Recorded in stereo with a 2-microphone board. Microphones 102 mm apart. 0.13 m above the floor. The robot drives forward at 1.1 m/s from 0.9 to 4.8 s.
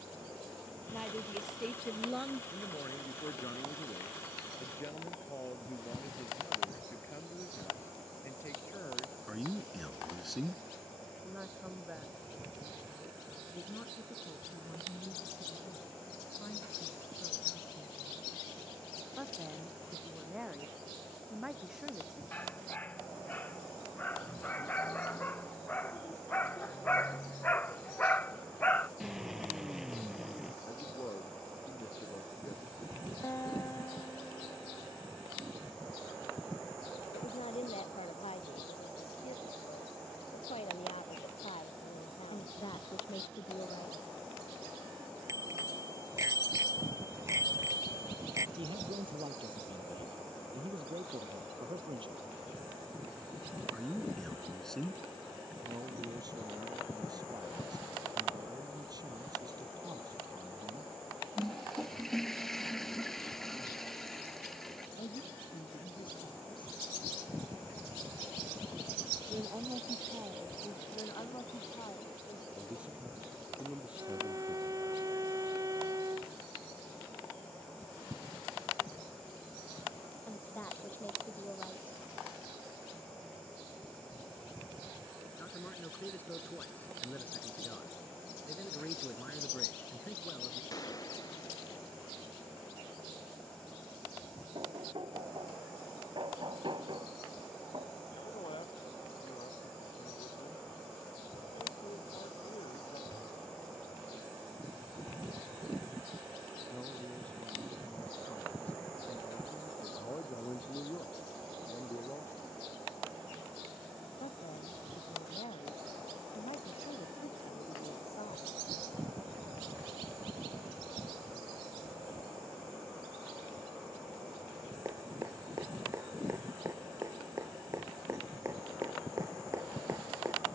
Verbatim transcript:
Neither the estates of London. In the morning, before Johnny was awake, a gentleman called who wanted his mother to come to his house and take charge. Are you ill, Lucy? When I come back, it is not difficult for one who loses his health to find a place to go without thinking. But then, if you were married, you might be sure that you... As it was, he missed it altogether. It was not in that part of Highgate that Missus Pearson lived, but quite on the opposite side of the main town. And it's that which makes the deal right. He had grown to like Josephine Baker, and he was grateful to her for her friendship with him. Are you ill, Lucy? No, dear sir, in spite of myself, and my only chance is to pounce upon him. Are you choosing his side? You're an unlucky child, Lucy. You're an unlucky child, Lucy. Elizabeth, who in the heaven could you be? And it's that which makes the deal right. Doctor Martineau cleared his throat twice and lit a second cigar. They then agreed to admire the bridge and think well of... Dinner left. You're up, Missus Pendleton. This is our dear gentleman. No, dear sir, in spite of myself, and my only... It's our gentleman from New York, Columbia Law. But then, if you were married, you might be sure that his side would be the right side.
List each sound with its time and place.
0.9 s a woman speaking: centre (ahead or behind); by 2.4 s 5° right (ahead or behind)
2.5 s a man speaking: 30° left (ahead or behind); by 9.2 s 25° left (ahead or behind)
9.3 s a man speaking: centre (ahead or behind)
11.2 s a woman speaking: 10° right (ahead or behind)
13.4 s a woman speaking: 25° left (ahead or behind)
19.2 s a woman speaking: 5° right (ahead or behind)
22.3 s a dog barking: 15° left (ahead or behind)
29.0 s a drill: centre (ahead or behind)
30.6 s a man speaking: 30° left (ahead or behind)
33.2 s a guitar: 25° left (ahead or behind)
37.1 s a woman speaking: 80° left
42.3 s a woman speaking: 50° left (ahead or behind)
45.3 s a bicycle bell: 30° right (ahead or behind)
48.6 s a man speaking: 55° right (ahead or behind)
53.7 s a man speaking: 5° left (ahead or behind)
55.6 s a man speaking: 40° right (ahead or behind)
61.4 s a toilet flushing: centre (ahead or behind)
65.0 s a woman speaking: 55° left (ahead or behind)
69.3 s a woman speaking: 25° right (ahead or behind)
70.9 s a woman speaking: 40° left (ahead or behind)
72.6 s a man speaking: 10° right (ahead or behind)
74.0 s a violin: 35° right (ahead or behind)
80.3 s a woman speaking: 20° left (ahead or behind)
85.4 s a man speaking: 15° left (ahead or behind)
90.7 s a gunshot: 35° left (ahead or behind)
94.5 s knocking: 55° right (ahead or behind)
98.1 s a man speaking: 60° left (ahead or behind)
103.1 s a pop: 40° left (ahead or behind)
106.7 s a man speaking: 10° left (ahead or behind)
109.8 s a man speaking: 30° left (ahead or behind)
114.2 s a woman speaking: 75° left (ahead or behind)
124.8 s dripping: 30° right (ahead or behind)